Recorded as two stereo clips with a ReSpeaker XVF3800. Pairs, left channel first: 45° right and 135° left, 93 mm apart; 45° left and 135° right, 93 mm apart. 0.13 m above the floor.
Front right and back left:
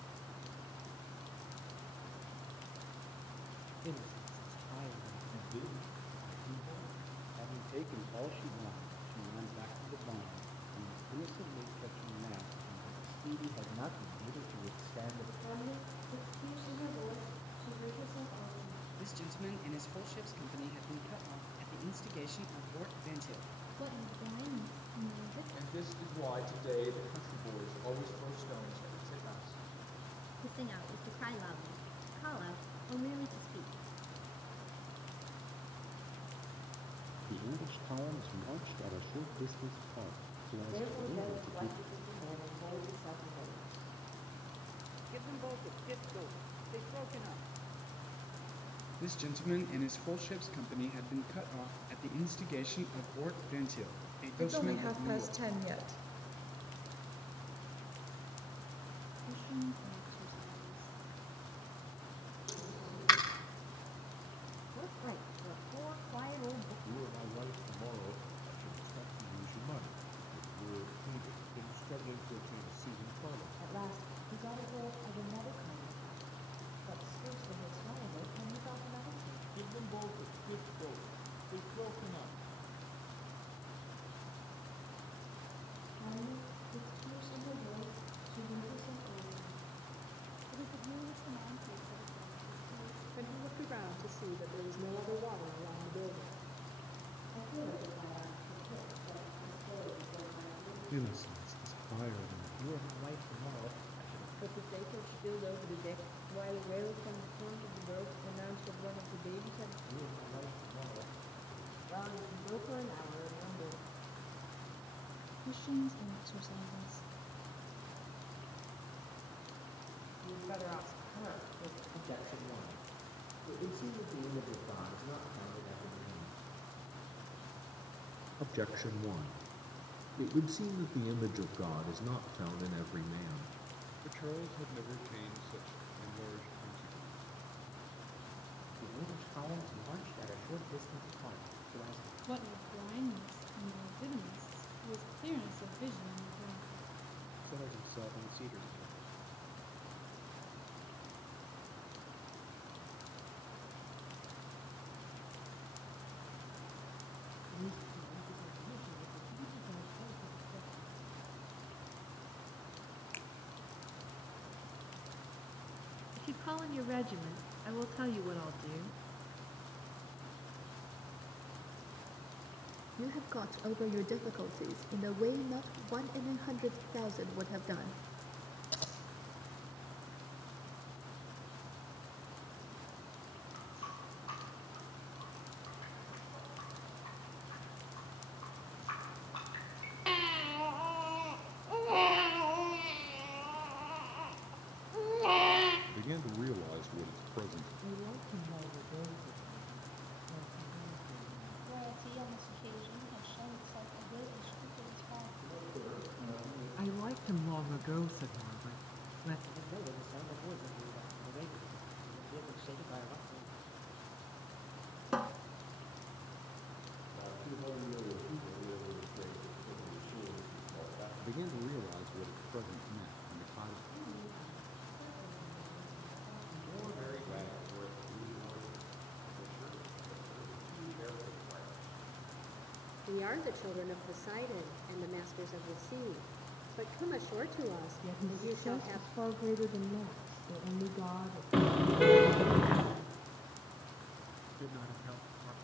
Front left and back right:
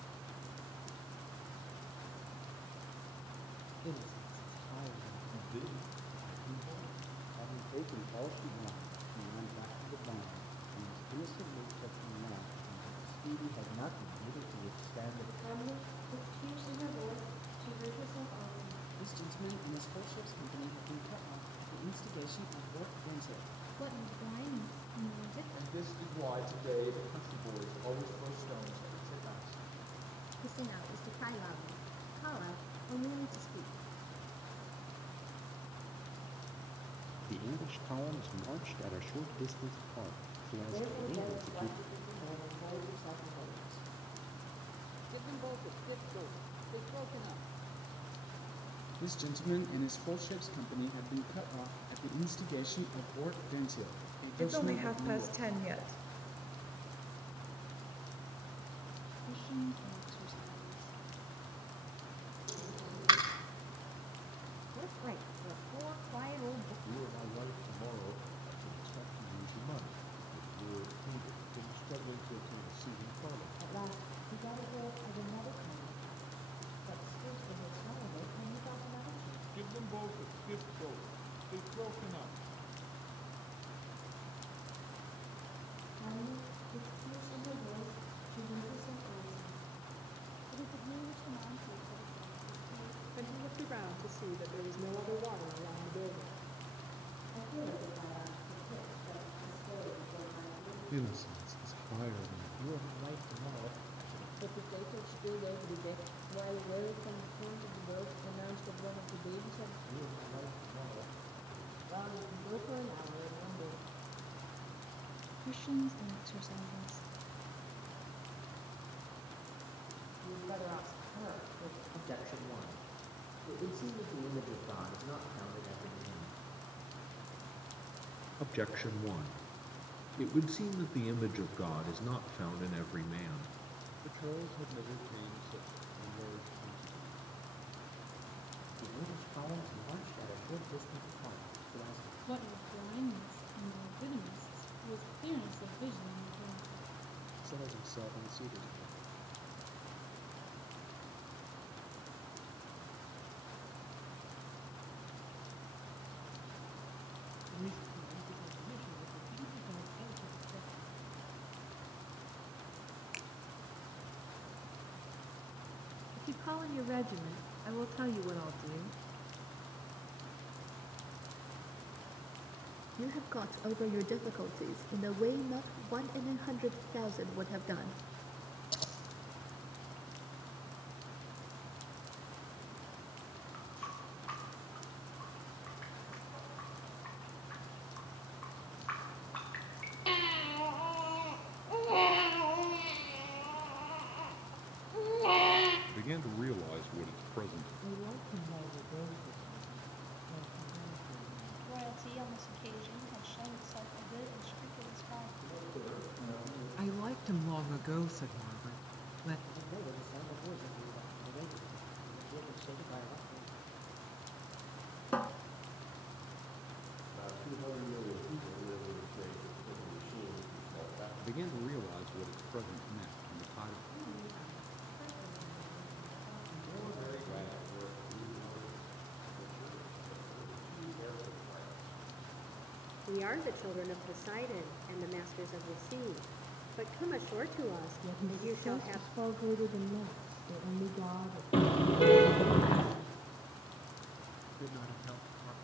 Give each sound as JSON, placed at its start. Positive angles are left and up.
{"t": 3.8, "sound": "a man speaking", "azimuth_deg": 25, "distance_m": 3.0}
{"t": 5.3, "sound": "a man speaking", "azimuth_deg": -65, "distance_m": 8.0}
{"t": 7.4, "sound": "a man speaking", "azimuth_deg": 65, "distance_m": 2.5}
{"t": 13.0, "sound": "a man speaking", "azimuth_deg": 55, "distance_m": 4.0}
{"t": 15.4, "sound": "a woman speaking", "azimuth_deg": -40, "distance_m": 9.5}
{"t": 19.0, "sound": "a man speaking", "azimuth_deg": 40, "distance_m": 3.0}
{"t": 23.8, "sound": "a woman speaking", "azimuth_deg": 100, "distance_m": 3.5}
{"t": 25.5, "sound": "a man speaking", "azimuth_deg": -85, "distance_m": 6.0}
{"t": 30.4, "sound": "a woman speaking", "azimuth_deg": 20, "distance_m": 2.0}
{"t": 37.2, "sound": "a man speaking", "azimuth_deg": 135, "distance_m": 2.5}
{"t": 40.7, "sound": "a woman speaking", "azimuth_deg": 20, "distance_m": 7.0}
{"t": 45.1, "sound": "a man speaking", "azimuth_deg": -165, "distance_m": 2.0}
{"t": 49.0, "sound": "a man speaking", "azimuth_deg": 30, "distance_m": 2.5}
{"t": 54.4, "sound": "a woman speaking", "azimuth_deg": 165, "distance_m": 2.5}
{"t": 59.2, "sound": "a woman speaking", "azimuth_deg": 70, "distance_m": 4.5}
{"t": 62.5, "sound": "a pop", "azimuth_deg": -90, "distance_m": 5.5}
{"t": 64.8, "sound": "a woman speaking", "azimuth_deg": -85, "distance_m": 2.5}
{"t": 66.8, "sound": "a man speaking", "azimuth_deg": 10, "distance_m": 3.0}
{"t": 73.6, "sound": "a woman speaking", "azimuth_deg": 55, "distance_m": 6.0}
{"t": 79.5, "sound": "a man speaking", "azimuth_deg": -60, "distance_m": 3.0}
{"t": 86.0, "sound": "a woman speaking", "azimuth_deg": -20, "distance_m": 6.5}
{"t": 90.5, "sound": "a woman speaking", "azimuth_deg": 85, "distance_m": 3.5}
{"t": 93.2, "sound": "a woman speaking", "azimuth_deg": 180, "distance_m": 2.5}
{"t": 97.3, "sound": "a woman speaking", "azimuth_deg": -15, "distance_m": 10.0}
{"t": 100.9, "sound": "a man speaking", "azimuth_deg": -90, "distance_m": 2.5}
{"t": 102.6, "sound": "a man speaking", "azimuth_deg": -100, "distance_m": 3.0}
{"t": 104.4, "sound": "a woman speaking", "azimuth_deg": 20, "distance_m": 2.5}
{"t": 109.9, "sound": "a man speaking", "azimuth_deg": -75, "distance_m": 7.0}
{"t": 111.9, "sound": "a woman speaking", "azimuth_deg": -95, "distance_m": 5.5}
{"t": 115.4, "sound": "a woman speaking", "azimuth_deg": -40, "distance_m": 2.0}
{"t": 120.2, "sound": "a woman speaking", "azimuth_deg": -95, "distance_m": 7.0}
{"t": 121.9, "sound": "a man speaking", "azimuth_deg": -35, "distance_m": 5.5}
{"t": 128.4, "sound": "a man speaking", "azimuth_deg": 120, "distance_m": 1.8}
{"t": 134.0, "sound": "a man speaking", "azimuth_deg": -130, "distance_m": 1.8}
{"t": 138.8, "sound": "a man speaking", "azimuth_deg": 35, "distance_m": 5.5}
{"t": 142.3, "sound": "a woman speaking", "azimuth_deg": 40, "distance_m": 3.0}
{"t": 147.4, "sound": "a man speaking", "azimuth_deg": -160, "distance_m": 1.6}
{"t": 157.5, "sound": "a man speaking", "azimuth_deg": -55, "distance_m": 3.5}
{"t": 163.1, "sound": "a finger snap", "azimuth_deg": -60, "distance_m": 0.8}
{"t": 166.2, "sound": "a woman speaking", "azimuth_deg": -155, "distance_m": 1.3}
{"t": 173.0, "sound": "a woman speaking", "azimuth_deg": 175, "distance_m": 1.5}
{"t": 178.7, "sound": "scissors", "azimuth_deg": 25, "distance_m": 1.9}
{"t": 183.5, "sound": "a running tap", "azimuth_deg": -30, "distance_m": 10.0}
{"t": 190.1, "sound": "a baby crying", "azimuth_deg": 50, "distance_m": 2.5}
{"t": 195.9, "sound": "a man speaking", "azimuth_deg": 110, "distance_m": 1.6}
{"t": 197.8, "sound": "a woman speaking", "azimuth_deg": 110, "distance_m": 3.0}
{"t": 201.7, "sound": "a woman speaking", "azimuth_deg": 135, "distance_m": 3.0}
{"t": 205.4, "sound": "a man speaking", "azimuth_deg": 80, "distance_m": 9.0}
{"t": 206.8, "sound": "a woman speaking", "azimuth_deg": -50, "distance_m": 1.1}
{"t": 209.5, "sound": "a man speaking", "azimuth_deg": 35, "distance_m": 4.5}
{"t": 215.1, "sound": "a cupboard door", "azimuth_deg": 70, "distance_m": 0.7}
{"t": 217.1, "sound": "a man speaking", "azimuth_deg": -25, "distance_m": 8.5}
{"t": 221.2, "sound": "a man speaking", "azimuth_deg": 115, "distance_m": 1.4}
{"t": 223.9, "sound": "a woman speaking", "azimuth_deg": -20, "distance_m": 9.0}
{"t": 226.7, "sound": "a man speaking", "azimuth_deg": 45, "distance_m": 9.0}
{"t": 233.1, "sound": "a woman speaking", "azimuth_deg": 170, "distance_m": 2.5}
{"t": 238.0, "sound": "a woman speaking", "azimuth_deg": -120, "distance_m": 2.5}
{"t": 241.5, "sound": "a car horn", "azimuth_deg": 45, "distance_m": 5.5}
{"t": 244.6, "sound": "a man speaking", "azimuth_deg": 90, "distance_m": 1.3}